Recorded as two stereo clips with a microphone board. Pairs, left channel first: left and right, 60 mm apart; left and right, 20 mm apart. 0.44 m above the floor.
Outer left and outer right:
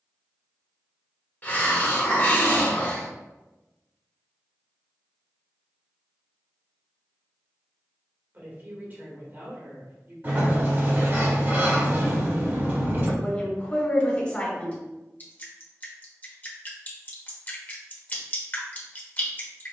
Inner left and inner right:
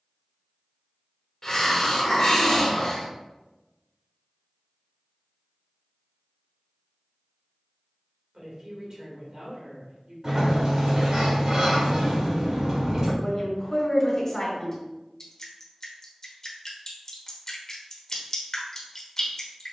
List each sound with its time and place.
1.4 s a hiss: 30° left (ahead or behind), 1.4 m
8.3 s a woman speaking: 35° right (ahead or behind), 1.7 m
10.2 s a sliding door: 35° right (ahead or behind), 1.9 m
13.2 s a woman speaking: 20° left (ahead or behind), 2.0 m
15.2 s dripping: 30° left (ahead or behind), 1.1 m